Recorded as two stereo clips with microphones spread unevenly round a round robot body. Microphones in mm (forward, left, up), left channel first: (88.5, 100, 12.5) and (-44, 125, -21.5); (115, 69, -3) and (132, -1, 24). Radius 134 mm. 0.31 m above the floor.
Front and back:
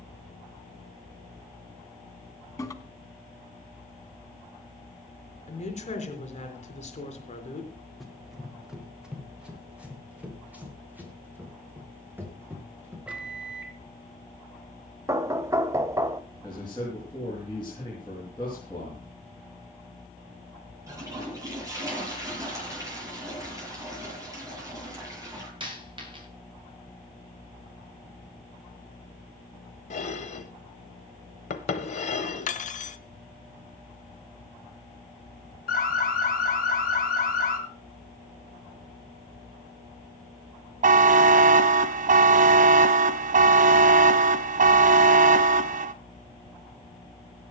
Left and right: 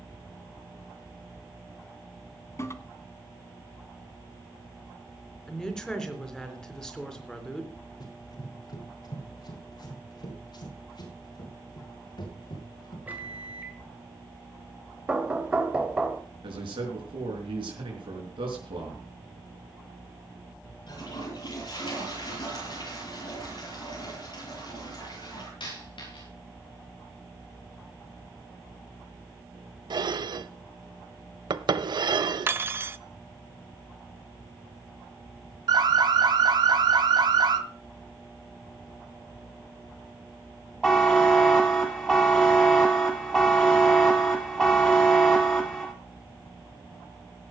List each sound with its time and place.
2.6 s a toilet flushing: 60° left, 1.6 m
5.5 s a woman speaking: 25° left, 4 m
8.0 s running footsteps: 80° left, 4.5 m; by 13.0 s 95° left, 8 m
13.1 s a microwave: 170° right, 1.2 m
15.1 s knocking: 175° right, 0.7 m
16.4 s a man speaking: 90° right, 5 m
20.9 s a toilet flushing: 105° left, 8.5 m
25.6 s a dropped coin: 115° left, 7 m
29.9 s dishes clattering: 60° right, 0.9 m
32.5 s cutlery clinking: 5° right, 0.9 m
35.7 s an alarm: 45° right, 2 m
40.8 s a buzzer: 175° right, 0.7 m